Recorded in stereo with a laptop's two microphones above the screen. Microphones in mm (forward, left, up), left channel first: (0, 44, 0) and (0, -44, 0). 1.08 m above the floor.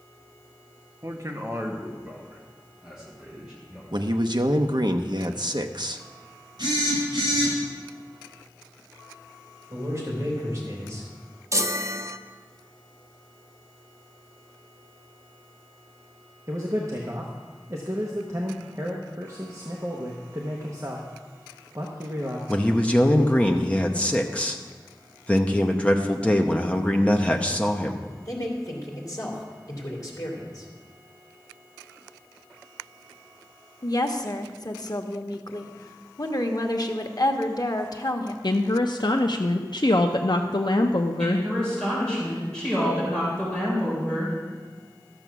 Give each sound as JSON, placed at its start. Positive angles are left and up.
{"t": 1.0, "sound": "a man speaking", "side_deg": -40, "distance_m": 0.9}
{"t": 3.9, "sound": "a man speaking", "side_deg": -60, "distance_m": 0.6}
{"t": 6.6, "sound": "a phone buzzing", "side_deg": -60, "distance_m": 5.0}
{"t": 9.7, "sound": "a man speaking", "side_deg": -35, "distance_m": 3.5}
{"t": 11.5, "sound": "a chime", "side_deg": -40, "distance_m": 0.6}
{"t": 16.5, "sound": "a man speaking", "side_deg": -40, "distance_m": 0.9}
{"t": 22.5, "sound": "a man speaking", "side_deg": 15, "distance_m": 0.8}
{"t": 28.2, "sound": "a man speaking", "side_deg": 45, "distance_m": 2.5}
{"t": 33.8, "sound": "a woman speaking", "side_deg": 50, "distance_m": 1.2}
{"t": 38.4, "sound": "a woman speaking", "side_deg": 65, "distance_m": 0.6}
{"t": 41.2, "sound": "a woman speaking", "side_deg": 10, "distance_m": 4.0}